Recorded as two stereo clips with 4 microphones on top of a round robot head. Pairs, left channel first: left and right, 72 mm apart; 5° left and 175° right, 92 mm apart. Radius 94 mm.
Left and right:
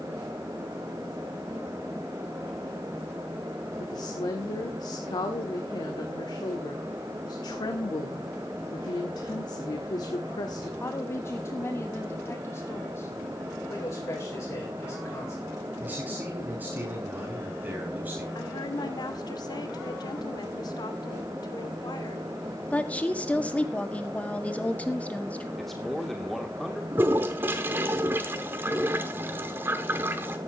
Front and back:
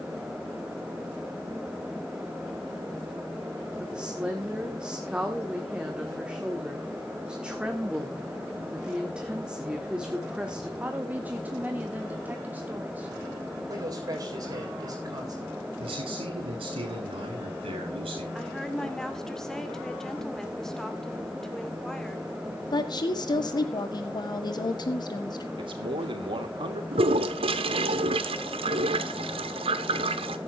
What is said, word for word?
The slender, scholarly hand on her shoulder trembled with the intensity of his repressed. I'll read you too many of them detective stories. Leo scratched his head disconsolately. He succeeded in stealing a minor affair, Lucy. I heard my master say to a gentleman who stopped to inquire. But she's still sleepwalking while these old tombstones turn. It's more than one hundred.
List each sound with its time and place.
3.8 s a woman speaking: 105° left, 1.6 m
10.8 s a woman speaking: 120° left, 1.5 m
13.7 s a man speaking: 135° left, 3.5 m
15.8 s a man speaking: 155° right, 6.5 m
18.4 s a woman speaking: 90° left, 2.5 m
22.7 s a woman speaking: 25° left, 1.9 m
25.6 s a man speaking: 175° left, 2.5 m
26.9 s a toilet flushing: 155° right, 0.9 m